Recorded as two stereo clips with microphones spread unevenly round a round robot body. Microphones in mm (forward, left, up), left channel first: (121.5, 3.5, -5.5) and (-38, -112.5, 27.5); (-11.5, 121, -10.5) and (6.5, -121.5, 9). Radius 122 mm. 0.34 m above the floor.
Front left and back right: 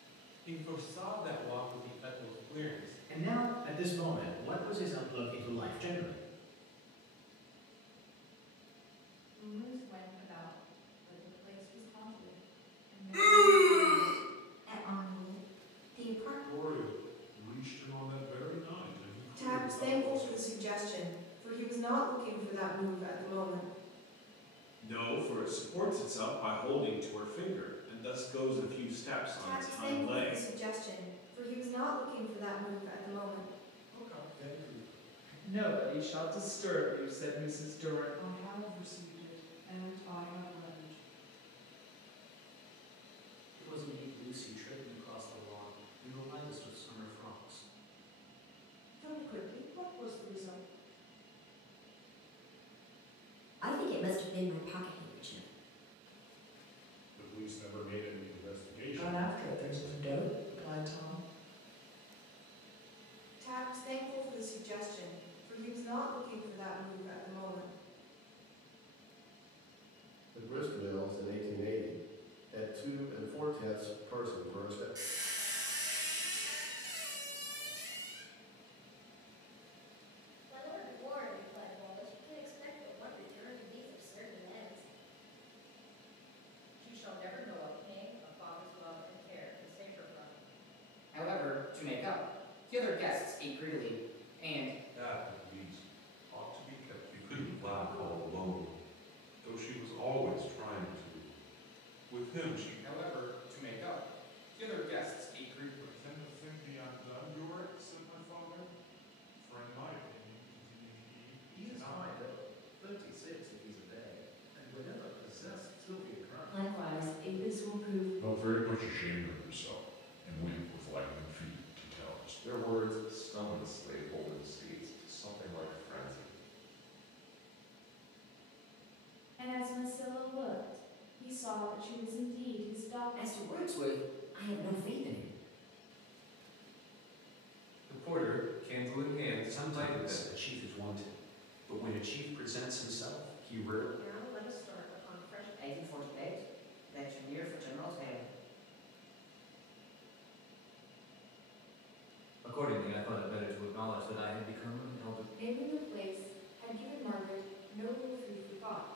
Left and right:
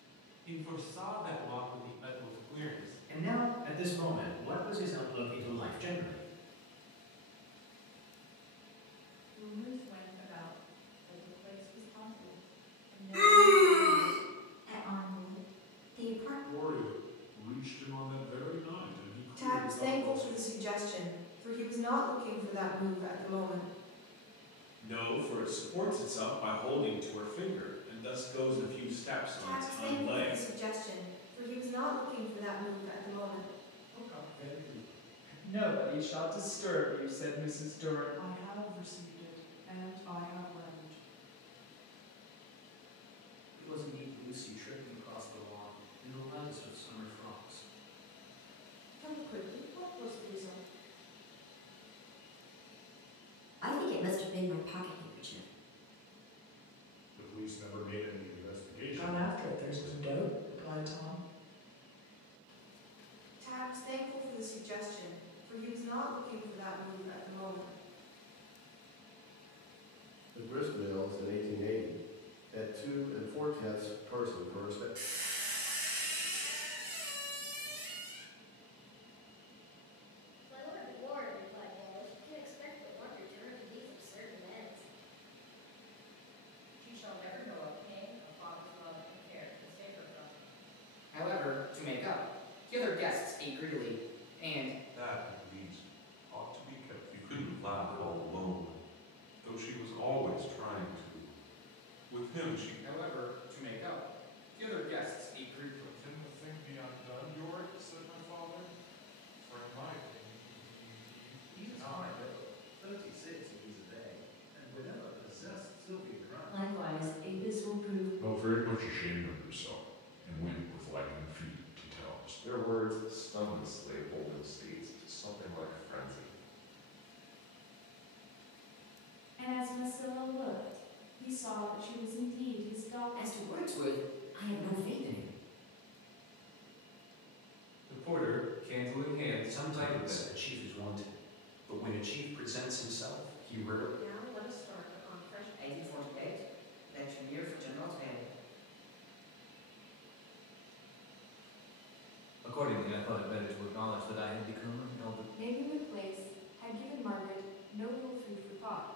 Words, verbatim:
He foresaw that walk would be met with weariness. And now, at this moment, what was his outlook into life generally? Rumors went about that the place was haunted. At Arnold, the apartment. Gloria reached him on that very night, and he. Tad was thankful for the suggestion, for he was not looking for that move at the moment. No, for it supports itself by holding to her finger, and thus goes a few steps on its hind leg. Tad was thankful for the suggestion, for he was not looking for that move at the moment. Okay. Nobody shall disturb you, said Missus Durrant. I have received it, and I have read it. It was indeed Lucy tripping across the lawn in the lightest of summer frocks. Tell me quickly, what was the result? I think it must have been my pocket handkerchief. The police never made any investigation. Gone after it, there's no doubt, replied Tom. Tad was thankful for the suggestion, for he was not looking for that move at the moment. The grist mills in eighteen eighty had two and four tenths person per respect. To make up, the other guests ate greedily, and that, at least, ought to be kept. You couldn't laugh all alone, though she was always trying to. With him, she. However, to make up, the other guests ate greedily. Can the thing be undone, York? Said my father. For in my opinion, he, he is high, though. Thirty-six years a day, and would never possess Sylvia Grant. Likewise, if this will prove. Oh, very much ashamed of herself, and went with lightning feet. Their words stung the slaveholding states to something like frenzy. And as Marcella looked, he saw that she was indeed his daughter. As to Wordsworth, I have no faith in him. The porter, candle in hand, sometimes a chief is wanted, but when a chief presents himself, he rarely. Now let us start upon fresh. eighteen forty-eight, that's a year for General Taylor. Accordingly, I thought it better to acknowledge that I had become an elder. Naming the place had given Margaret no little food for thought.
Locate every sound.
0.5 s a man speaking: 125° right, 1.6 m
3.1 s a man speaking: 135° right, 1.4 m
9.3 s a woman speaking: 125° right, 1.9 m
13.1 s a scream: 70° right, 1.2 m
14.7 s a woman speaking: 95° right, 1.7 m
16.4 s a man speaking: 40° left, 1.0 m
19.4 s a woman speaking: 90° right, 1.2 m
24.8 s a man speaking: 85° left, 1.1 m
29.4 s a woman speaking: 115° right, 1.0 m
33.9 s a man speaking: 140° right, 1.2 m
35.4 s a woman speaking: 160° left, 1.2 m
38.2 s a woman speaking: 175° right, 1.4 m
43.6 s a man speaking: 125° right, 1.9 m
49.0 s a woman speaking: 145° left, 0.9 m
53.6 s a woman speaking: 115° right, 1.8 m
57.2 s a man speaking: 125° left, 0.9 m
59.0 s a woman speaking: 60° right, 1.0 m
63.4 s a woman speaking: 70° right, 1.8 m
70.3 s a man speaking: 85° right, 0.9 m
75.0 s a squeak: 70° right, 0.6 m
80.5 s a woman speaking: 155° left, 1.3 m
86.8 s a woman speaking: 130° right, 1.0 m
91.1 s a man speaking: 95° left, 1.0 m
95.0 s a man speaking: 110° right, 1.4 m
97.1 s a man speaking: 105° right, 1.2 m
102.8 s a man speaking: 45° right, 1.1 m
105.8 s a man speaking: 10° left, 1.0 m
111.5 s a man speaking: 170° right, 1.5 m
116.5 s a woman speaking: 30° right, 1.0 m
118.2 s a man speaking: 10° left, 1.2 m
122.4 s a man speaking: 80° left, 0.9 m
129.4 s a woman speaking: 135° left, 1.4 m
133.2 s a man speaking: 120° left, 1.0 m
137.9 s a man speaking: 40° right, 1.4 m
139.5 s a man speaking: 160° right, 1.2 m
143.9 s a woman speaking: 25° right, 1.2 m
145.6 s a man speaking: 120° left, 1.3 m
152.4 s a man speaking: 20° left, 0.8 m
155.3 s a woman speaking: 100° right, 2.0 m